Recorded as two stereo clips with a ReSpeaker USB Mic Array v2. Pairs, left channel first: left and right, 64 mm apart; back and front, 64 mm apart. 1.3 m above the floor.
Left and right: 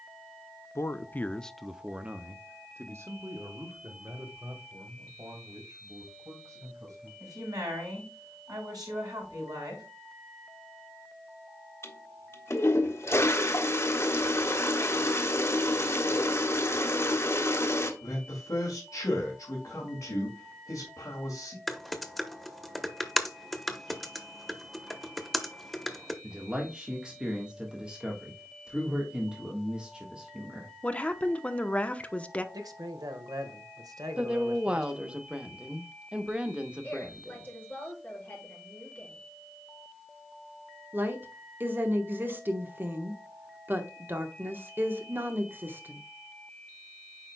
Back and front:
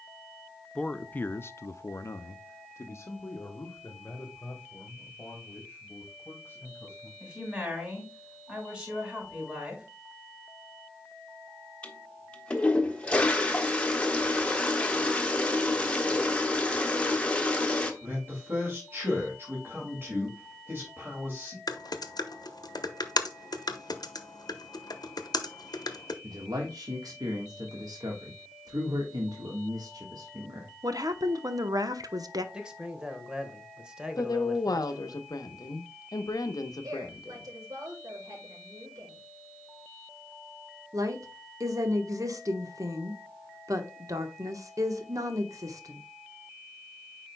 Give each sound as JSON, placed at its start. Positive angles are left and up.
{"t": 0.8, "sound": "a man speaking", "azimuth_deg": 105, "distance_m": 0.5}
{"t": 7.2, "sound": "a woman speaking", "azimuth_deg": -75, "distance_m": 5.0}
{"t": 11.8, "sound": "a toilet flushing", "azimuth_deg": 115, "distance_m": 1.1}
{"t": 18.0, "sound": "a man speaking", "azimuth_deg": 55, "distance_m": 2.5}
{"t": 21.7, "sound": "typing on a keyboard", "azimuth_deg": 180, "distance_m": 0.9}
{"t": 26.2, "sound": "a man speaking", "azimuth_deg": -15, "distance_m": 1.4}
{"t": 30.8, "sound": "a woman speaking", "azimuth_deg": 20, "distance_m": 0.8}
{"t": 32.5, "sound": "a man speaking", "azimuth_deg": -75, "distance_m": 1.4}
{"t": 34.2, "sound": "a woman speaking", "azimuth_deg": -165, "distance_m": 0.9}
{"t": 36.8, "sound": "a woman speaking", "azimuth_deg": 20, "distance_m": 5.0}
{"t": 40.9, "sound": "a woman speaking", "azimuth_deg": -30, "distance_m": 1.1}